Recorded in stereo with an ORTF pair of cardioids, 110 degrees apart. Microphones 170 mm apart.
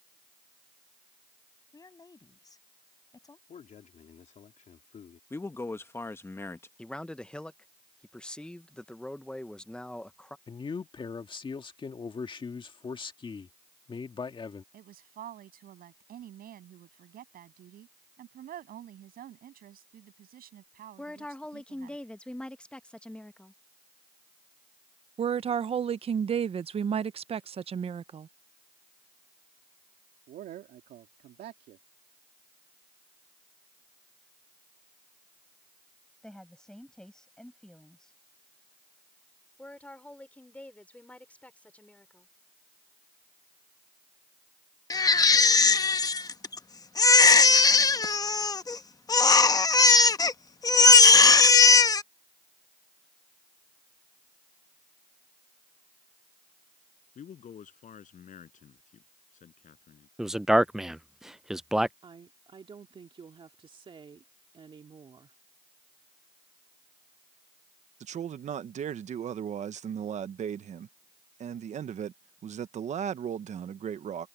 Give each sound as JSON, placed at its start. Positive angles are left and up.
{"t": 1.7, "sound": "a woman speaking", "azimuth_deg": 20}
{"t": 3.5, "sound": "a man speaking", "azimuth_deg": 45}
{"t": 5.3, "sound": "a man speaking", "azimuth_deg": 15}
{"t": 6.8, "sound": "a man speaking", "azimuth_deg": 5}
{"t": 10.5, "sound": "a man speaking", "azimuth_deg": 30}
{"t": 14.7, "sound": "a woman speaking", "azimuth_deg": -60}
{"t": 21.0, "sound": "a woman speaking", "azimuth_deg": 5}
{"t": 25.2, "sound": "a woman speaking", "azimuth_deg": -35}
{"t": 30.3, "sound": "a man speaking", "azimuth_deg": -65}
{"t": 36.2, "sound": "a woman speaking", "azimuth_deg": 5}
{"t": 39.6, "sound": "a woman speaking", "azimuth_deg": 10}
{"t": 44.9, "sound": "a baby crying", "azimuth_deg": 25}
{"t": 57.1, "sound": "a man speaking", "azimuth_deg": 50}
{"t": 60.2, "sound": "a man speaking", "azimuth_deg": 0}
{"t": 62.0, "sound": "a woman speaking", "azimuth_deg": -30}
{"t": 68.0, "sound": "a man speaking", "azimuth_deg": -45}